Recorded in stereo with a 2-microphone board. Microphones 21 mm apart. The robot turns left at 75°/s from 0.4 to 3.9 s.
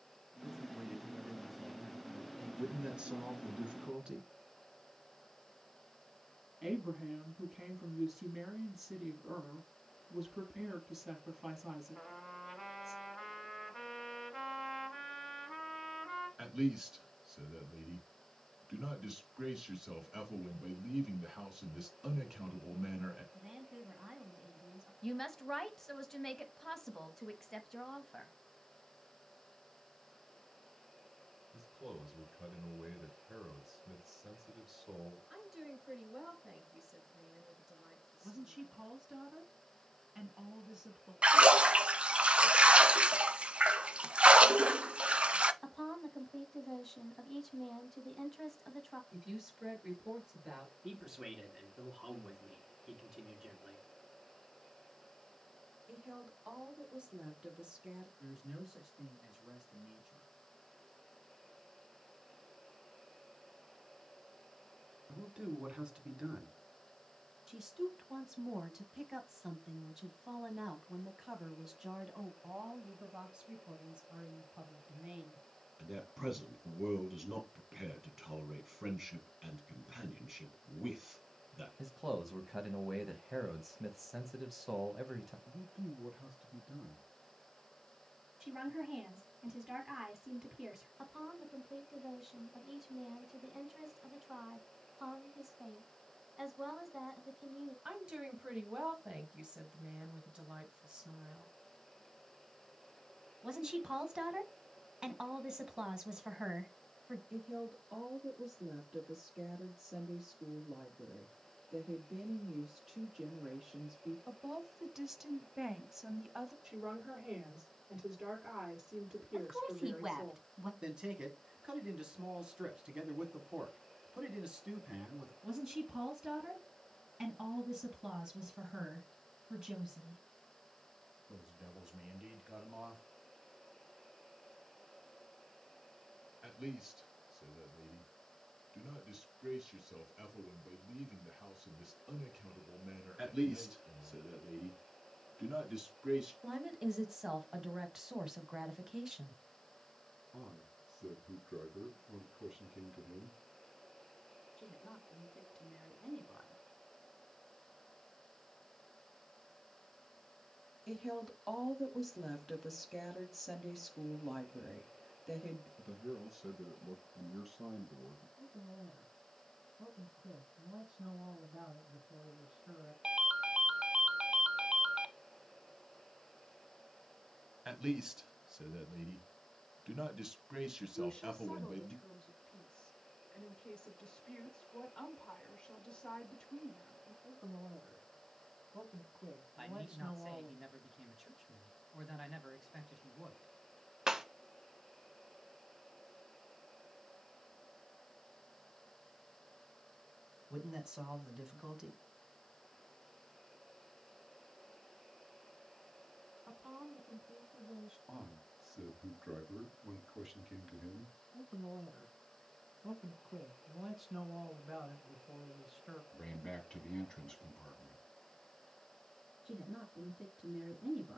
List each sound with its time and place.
0.4 s a man speaking: 80° right, 1.1 m; by 3.4 s 60° left, 1.1 m
2.6 s a man speaking: 30° right, 3.5 m; by 4.3 s 130° right, 3.5 m
6.6 s a woman speaking: 10° right (ahead or behind), 4.5 m
11.9 s a trumpet: centre (ahead or behind), 2.5 m
16.4 s a man speaking: 20° right (ahead or behind), 3 m
23.3 s a woman speaking: 40° right (ahead or behind), 1.9 m
25.0 s a woman speaking: 20° left (ahead or behind), 1.0 m
31.5 s a man speaking: 10° right (ahead or behind), 3 m
35.3 s a woman speaking: 10° right (ahead or behind), 3.5 m
38.2 s a woman speaking: 25° right (ahead or behind), 2.5 m
41.2 s a splash: 70° right (ahead or behind), 0.5 m
45.6 s a woman speaking: 10° left (ahead or behind), 1.3 m
49.1 s a woman speaking: 20° right (ahead or behind), 4 m
50.8 s a man speaking: 15° right (ahead or behind), 2 m
55.9 s a woman speaking: 50° right (ahead or behind), 1.9 m
58.2 s a man speaking: 25° right (ahead or behind), 3 m
65.1 s a man speaking: 50° right (ahead or behind), 1.9 m
67.5 s a woman speaking: 20° right (ahead or behind), 1.5 m
72.4 s a woman speaking: 50° right (ahead or behind), 1.9 m
75.8 s a man speaking: 10° right (ahead or behind), 3.5 m
81.8 s a man speaking: centre (ahead or behind), 1.0 m
85.5 s a man speaking: 20° right (ahead or behind), 1.2 m
88.4 s a woman speaking: 25° right (ahead or behind), 5 m
91.0 s a woman speaking: 10° right (ahead or behind), 2.0 m
97.8 s a woman speaking: 45° right (ahead or behind), 2.5 m
103.4 s a woman speaking: 35° right (ahead or behind), 1.5 m
107.3 s a woman speaking: 25° right (ahead or behind), 3.5 m
114.3 s a woman speaking: 10° right (ahead or behind), 1.0 m
116.6 s a woman speaking: 30° right (ahead or behind), 4.5 m
119.3 s a woman speaking: 20° right (ahead or behind), 1.6 m
120.8 s a man speaking: 40° right (ahead or behind), 1.9 m
125.4 s a woman speaking: 35° right (ahead or behind), 5 m
131.3 s a man speaking: 35° right (ahead or behind), 1.9 m
136.4 s a man speaking: 20° right (ahead or behind), 3 m
143.2 s a man speaking: 25° right (ahead or behind), 3.5 m
146.4 s a woman speaking: 20° right (ahead or behind), 1.4 m
150.3 s a man speaking: 10° right (ahead or behind), 3.5 m
154.6 s a woman speaking: 25° left (ahead or behind), 2 m
160.9 s a woman speaking: 5° left (ahead or behind), 1.5 m
165.8 s a man speaking: 5° right (ahead or behind), 4 m
168.4 s a man speaking: 50° right (ahead or behind), 2.5 m
173.0 s a ringtone: 35° right (ahead or behind), 0.6 m
177.7 s a man speaking: 25° right (ahead or behind), 1.0 m
180.9 s a woman speaking: 35° left (ahead or behind), 1.6 m
187.2 s a man speaking: 40° right (ahead or behind), 1.8 m
189.6 s a man speaking: centre (ahead or behind), 1.8 m
194.1 s breaking glass: 25° right (ahead or behind), 0.9 m
200.5 s a man speaking: 30° right (ahead or behind), 1.5 m
206.5 s a woman speaking: 35° right (ahead or behind), 2 m
208.1 s a man speaking: 5° right (ahead or behind), 1.7 m
211.3 s a man speaking: 10° right (ahead or behind), 1.7 m
216.1 s a man speaking: 30° left (ahead or behind), 1.8 m
219.4 s a woman speaking: 25° right (ahead or behind), 3 m